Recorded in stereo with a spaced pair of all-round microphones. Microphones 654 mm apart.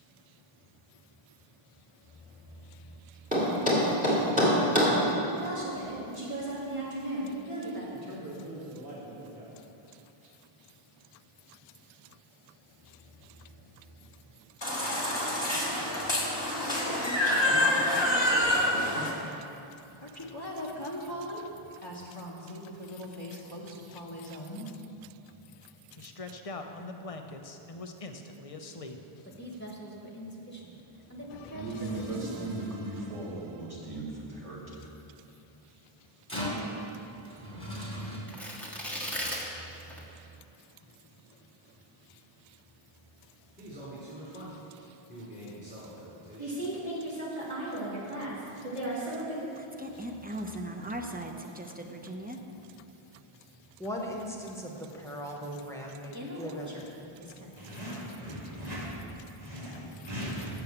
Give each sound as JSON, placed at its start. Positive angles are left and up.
{"t": 3.3, "sound": "a thud", "side_deg": -10, "distance_m": 2.5}
{"t": 5.4, "sound": "a woman speaking", "side_deg": -50, "distance_m": 3.0}
{"t": 7.9, "sound": "a man speaking", "side_deg": -55, "distance_m": 2.5}
{"t": 14.6, "sound": "a baby crying", "side_deg": 40, "distance_m": 1.6}
{"t": 20.0, "sound": "a woman speaking", "side_deg": 35, "distance_m": 1.2}
{"t": 26.0, "sound": "a man speaking", "side_deg": 60, "distance_m": 0.8}
{"t": 29.2, "sound": "a woman speaking", "side_deg": 15, "distance_m": 1.1}
{"t": 31.5, "sound": "a man speaking", "side_deg": -60, "distance_m": 2.0}
{"t": 36.3, "sound": "a rattle", "side_deg": 10, "distance_m": 2.0}
{"t": 38.3, "sound": "tearing paper", "side_deg": 0, "distance_m": 1.4}
{"t": 43.6, "sound": "a man speaking", "side_deg": -15, "distance_m": 3.5}
{"t": 46.4, "sound": "a woman speaking", "side_deg": -65, "distance_m": 3.0}
{"t": 49.6, "sound": "a woman speaking", "side_deg": -15, "distance_m": 0.7}
{"t": 53.8, "sound": "a woman speaking", "side_deg": 5, "distance_m": 1.1}
{"t": 56.1, "sound": "a woman speaking", "side_deg": -25, "distance_m": 1.7}
{"t": 57.6, "sound": "a zipper", "side_deg": -90, "distance_m": 2.5}